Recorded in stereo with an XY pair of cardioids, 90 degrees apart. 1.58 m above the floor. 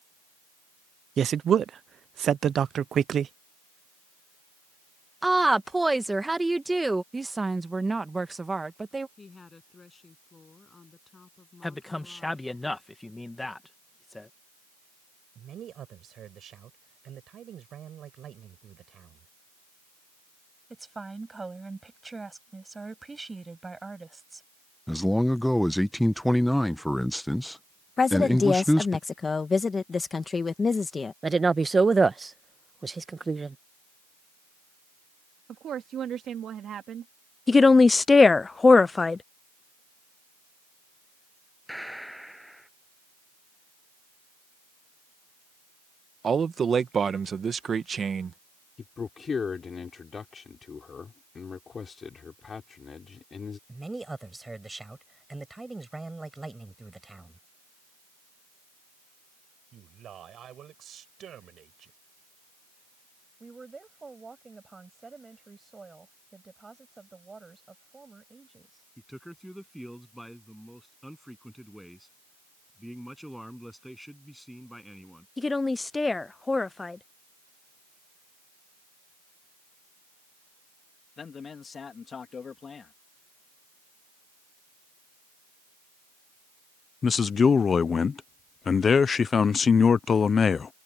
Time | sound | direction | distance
1.2 | a man speaking | 60° right | ?
5.2 | a woman speaking | 15° right | ?
7.1 | a woman speaking | 20° right | ?
9.2 | a woman speaking | 35° left | ?
11.6 | a man speaking | 15° left | ?
15.3 | a man speaking | 70° right | ?
20.7 | a woman speaking | 20° right | ?
24.9 | a man speaking | 5° left | ?
28.0 | a woman speaking | 35° left | ?
31.2 | a woman speaking | 30° right | ?
35.5 | a woman speaking | 70° right | ?
37.5 | a woman speaking | 30° left | ?
41.7 | a gunshot | straight ahead | ?
46.2 | a man speaking | 45° right | ?
48.8 | a man speaking | 45° left | ?
53.7 | a man speaking | 15° right | ?
59.7 | a man speaking | 65° right | ?
63.4 | a woman speaking | 25° right | ?
69.0 | a man speaking | straight ahead | ?
75.4 | a woman speaking | 25° left | ?
81.2 | a man speaking | 45° left | ?
87.0 | a man speaking | 45° left | ?